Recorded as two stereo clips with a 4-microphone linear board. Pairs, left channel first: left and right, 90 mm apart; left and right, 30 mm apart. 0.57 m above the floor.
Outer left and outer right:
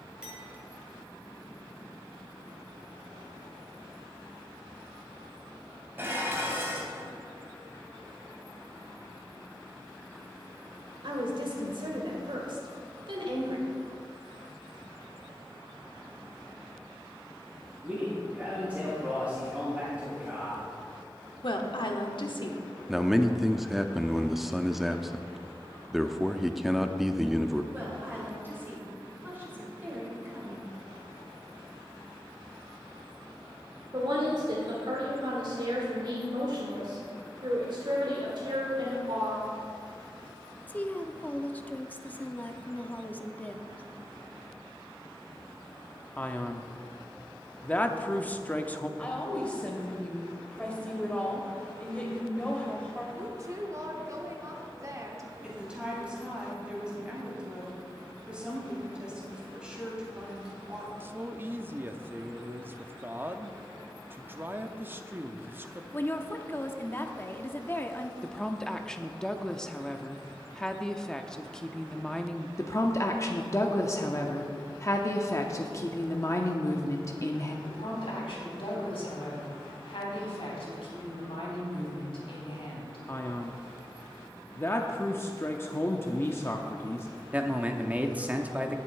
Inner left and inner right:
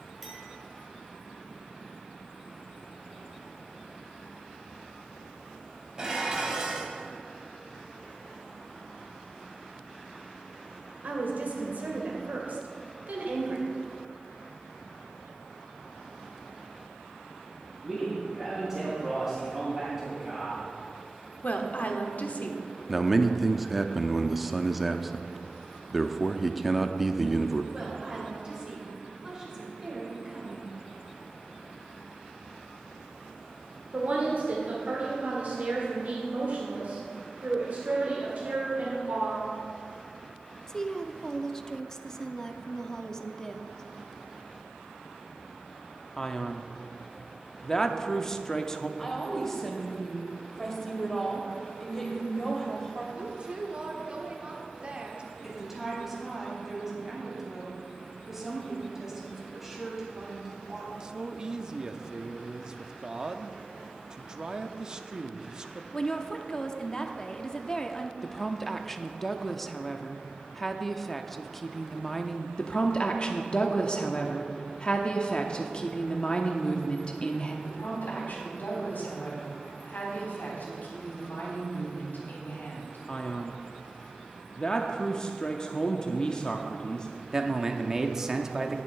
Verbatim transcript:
I was disconcerted at first, then angry. We go and tell Bryce to come back to the car. Well, I love to see. Now many things happen when the sun is absent. Therefore, he cannot be the universe. Well, I love to see. Flushes are very becoming. For one instant, the party upon the stairs remained motionless through extremity of terror and awe. See how the foliage drinks the sunlight from the hollows and dales. Ion, that proof strikes home. I always send for you, if I see it all, and yet you know how hard. Too long going on that. If the tide was high, there was an hour to go. For some of the contestants were sure to run into the water. So easy a thing it is with God to dry up the streams. When your foot goes in that way, it is a very un. The prompt action of Douglas, however, had the effect of keeping the mining. The prompt action of Douglas, however, had the effect of keeping the mining movement in hand. The prompt action of Douglas, however, had the effect of keeping the mining movement in hand. Ion, that proof strikes home to me, Socrates. That moment, the maid sent by the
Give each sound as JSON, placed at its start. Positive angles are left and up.
{"t": 0.2, "sound": "a clink", "side_deg": -10, "distance_m": 2.5}
{"t": 6.0, "sound": "dishes clattering", "side_deg": -25, "distance_m": 2.0}
{"t": 11.0, "sound": "a woman speaking", "side_deg": -65, "distance_m": 2.5}
{"t": 17.8, "sound": "a man speaking", "side_deg": -15, "distance_m": 4.5}
{"t": 21.4, "sound": "a woman speaking", "side_deg": 60, "distance_m": 1.2}
{"t": 22.9, "sound": "a man speaking", "side_deg": -5, "distance_m": 0.6}
{"t": 27.7, "sound": "a woman speaking", "side_deg": -25, "distance_m": 2.5}
{"t": 33.9, "sound": "a woman speaking", "side_deg": -60, "distance_m": 1.8}
{"t": 40.7, "sound": "a woman speaking", "side_deg": 15, "distance_m": 0.7}
{"t": 46.2, "sound": "a man speaking", "side_deg": 15, "distance_m": 0.7}
{"t": 49.0, "sound": "a woman speaking", "side_deg": 15, "distance_m": 2.0}
{"t": 53.1, "sound": "a woman speaking", "side_deg": -35, "distance_m": 1.6}
{"t": 55.4, "sound": "a woman speaking", "side_deg": -10, "distance_m": 3.5}
{"t": 61.0, "sound": "a man speaking", "side_deg": -25, "distance_m": 0.6}
{"t": 65.9, "sound": "a woman speaking", "side_deg": 20, "distance_m": 0.8}
{"t": 68.2, "sound": "a woman speaking", "side_deg": 5, "distance_m": 0.6}
{"t": 72.6, "sound": "a woman speaking", "side_deg": 30, "distance_m": 0.8}
{"t": 77.7, "sound": "a woman speaking", "side_deg": 80, "distance_m": 4.0}
{"t": 83.1, "sound": "a man speaking", "side_deg": 25, "distance_m": 0.7}
{"t": 87.3, "sound": "a man speaking", "side_deg": -15, "distance_m": 0.8}